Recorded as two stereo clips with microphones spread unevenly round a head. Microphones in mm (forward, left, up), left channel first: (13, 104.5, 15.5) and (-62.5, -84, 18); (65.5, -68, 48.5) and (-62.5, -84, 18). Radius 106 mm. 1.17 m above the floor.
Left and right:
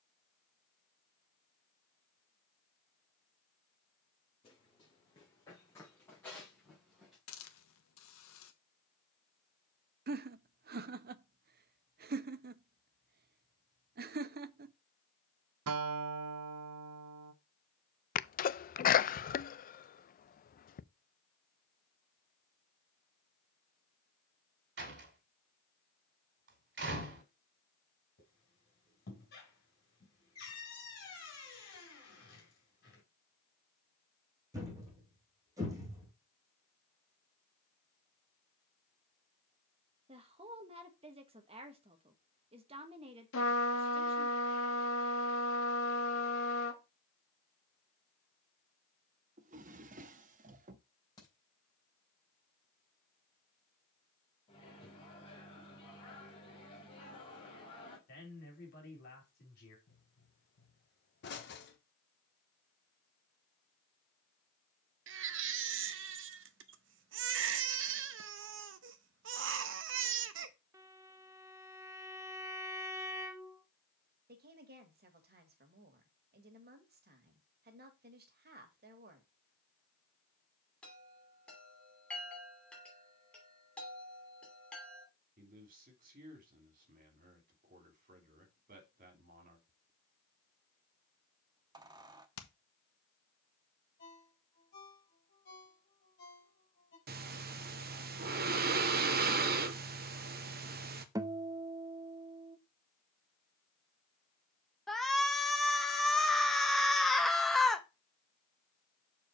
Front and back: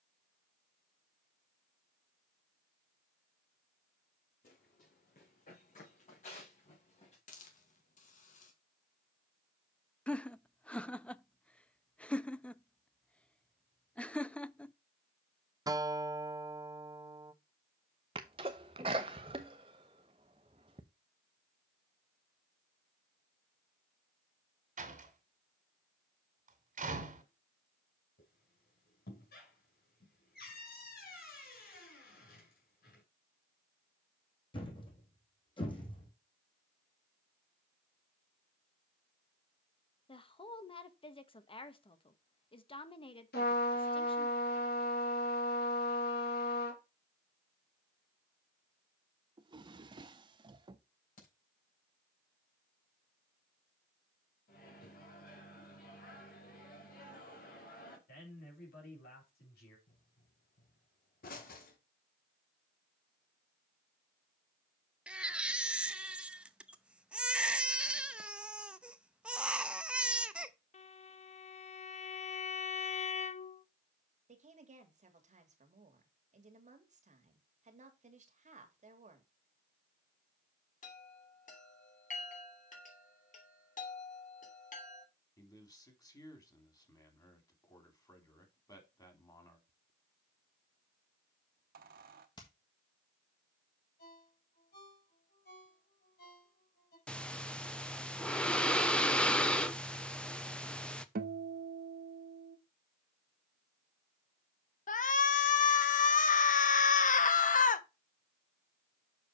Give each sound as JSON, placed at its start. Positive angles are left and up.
{"t": 4.4, "sound": "running footsteps", "azimuth_deg": 0, "distance_m": 4.0}
{"t": 7.3, "sound": "a hiss", "azimuth_deg": 55, "distance_m": 1.3}
{"t": 10.1, "sound": "laughter", "azimuth_deg": -85, "distance_m": 0.5}
{"t": 15.7, "sound": "a guitar", "azimuth_deg": -110, "distance_m": 0.9}
{"t": 18.1, "sound": "a sneeze", "azimuth_deg": 120, "distance_m": 0.6}
{"t": 24.8, "sound": "a door slam", "azimuth_deg": -145, "distance_m": 2.5}
{"t": 28.2, "sound": "a squeak", "azimuth_deg": 20, "distance_m": 3.5}
{"t": 34.5, "sound": "a thud", "azimuth_deg": -35, "distance_m": 3.0}
{"t": 40.1, "sound": "a woman speaking", "azimuth_deg": -45, "distance_m": 1.2}
{"t": 43.3, "sound": "a trumpet", "azimuth_deg": 35, "distance_m": 1.8}
{"t": 49.4, "sound": "a drawer", "azimuth_deg": -120, "distance_m": 0.6}
{"t": 51.2, "sound": "a crack", "azimuth_deg": -5, "distance_m": 4.0}
{"t": 54.5, "sound": "a microwave", "azimuth_deg": 0, "distance_m": 2.0}
{"t": 58.1, "sound": "a man speaking", "azimuth_deg": 20, "distance_m": 4.0}
{"t": 59.9, "sound": "a pop", "azimuth_deg": 30, "distance_m": 1.5}
{"t": 65.1, "sound": "a baby crying", "azimuth_deg": -85, "distance_m": 0.6}
{"t": 70.7, "sound": "a violin", "azimuth_deg": -35, "distance_m": 0.7}
{"t": 74.3, "sound": "a woman speaking", "azimuth_deg": -155, "distance_m": 2.0}
{"t": 80.8, "sound": "a chime", "azimuth_deg": -15, "distance_m": 2.5}
{"t": 85.4, "sound": "a man speaking", "azimuth_deg": -55, "distance_m": 3.0}
{"t": 89.7, "sound": "a squeak", "azimuth_deg": 180, "distance_m": 0.9}
{"t": 92.4, "sound": "hammering", "azimuth_deg": 80, "distance_m": 1.3}
{"t": 94.0, "sound": "a ringtone", "azimuth_deg": 15, "distance_m": 4.0}
{"t": 97.1, "sound": "breathing", "azimuth_deg": -85, "distance_m": 0.9}
{"t": 101.2, "sound": "a guitar", "azimuth_deg": 180, "distance_m": 0.5}
{"t": 104.9, "sound": "a shout", "azimuth_deg": -20, "distance_m": 1.0}